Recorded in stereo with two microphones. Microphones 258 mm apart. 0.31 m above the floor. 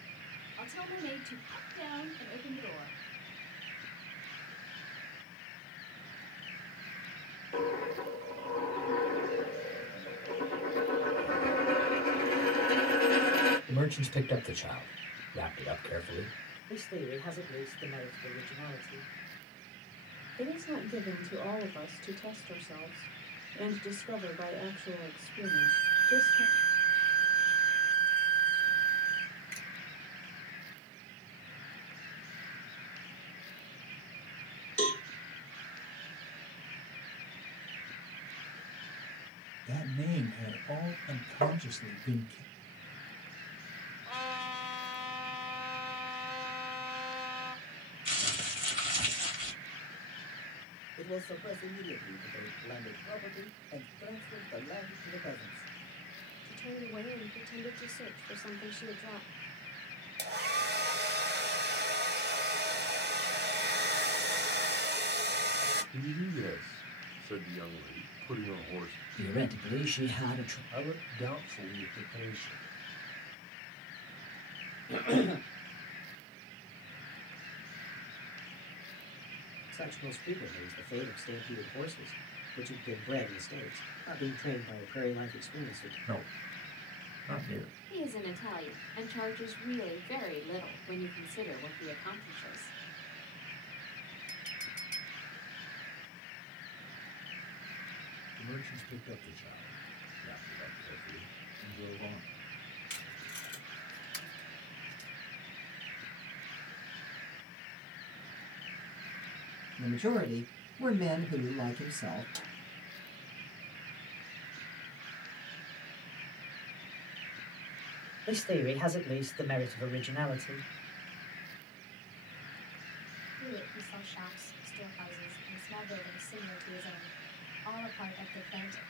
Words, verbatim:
I'll tell my maid to hop down and open the door. The merchants picked up the child, wrapped it up carefully. This theory hasn't lost the merit of originality. It is not given to all of us to test ourselves and discover by actual experiment just how... That name had all unconsciously been kept. It was suppressed immediately to the landed property and transferred the land to the peasants. She turned away and pretended to search for something she had dropped. Yes, said the young lady, putting on a horse. Theoretically, she had a tr- I looked doubtfully at the patient. Such most frequently is the fate of stampeded horses, which have been bred in the States, not being trained by a prairie life experience. No, not here. He is an Italian, and charges really very little when you consider what he accomplishes. The merchants picked up the child, wrapped it up carefully, and drove on. The majority were men who, like himself, this theory has at least the merit of originality. Through it, he saw shops, storehouses, and small buildings similar to his own, all a part of the plant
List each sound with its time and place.
0.6 s a woman speaking: 30° left (ahead or behind), 1.3 m
7.5 s a dropped coin: 35° left (ahead or behind), 1.3 m
13.7 s a man speaking: 20° left (ahead or behind), 1.7 m
16.7 s a man speaking: 5° left (ahead or behind), 0.9 m
20.4 s a woman speaking: 5° right (ahead or behind), 1.3 m
25.4 s a violin: 25° right (ahead or behind), 1.1 m
29.5 s a finger snap: 35° left (ahead or behind), 1.9 m
34.8 s a cowbell: 25° left (ahead or behind), 2.0 m
39.6 s a man speaking: 40° left (ahead or behind), 1.6 m
41.4 s tapping: 35° right (ahead or behind), 1.1 m
44.0 s a trumpet: 5° right (ahead or behind), 1.7 m
48.0 s crumpling: 20° right (ahead or behind), 1.5 m
51.0 s a man speaking: 25° left (ahead or behind), 1.7 m
56.5 s a woman speaking: 5° left (ahead or behind), 0.9 m
60.2 s a hair dryer: 40° right (ahead or behind), 0.7 m
65.9 s a man speaking: 10° right (ahead or behind), 0.8 m
69.2 s a man speaking: 35° left (ahead or behind), 1.9 m
70.7 s a man speaking: 5° right (ahead or behind), 1.8 m
74.9 s a cough: 30° left (ahead or behind), 1.2 m
79.7 s a man speaking: 35° left (ahead or behind), 1.5 m
86.1 s a man speaking: 15° right (ahead or behind), 1.8 m
87.9 s a woman speaking: 25° left (ahead or behind), 1.7 m
94.3 s a clink: 30° left (ahead or behind), 1.7 m
98.4 s a man speaking: 40° left (ahead or behind), 1.7 m
102.9 s tape being pulled: 40° left (ahead or behind), 1.8 m
109.8 s a man speaking: 20° right (ahead or behind), 1.9 m
112.3 s a snare drum: 15° right (ahead or behind), 1.3 m
118.3 s a man speaking: centre (ahead or behind), 1.7 m
123.4 s a woman speaking: 15° left (ahead or behind), 1.8 m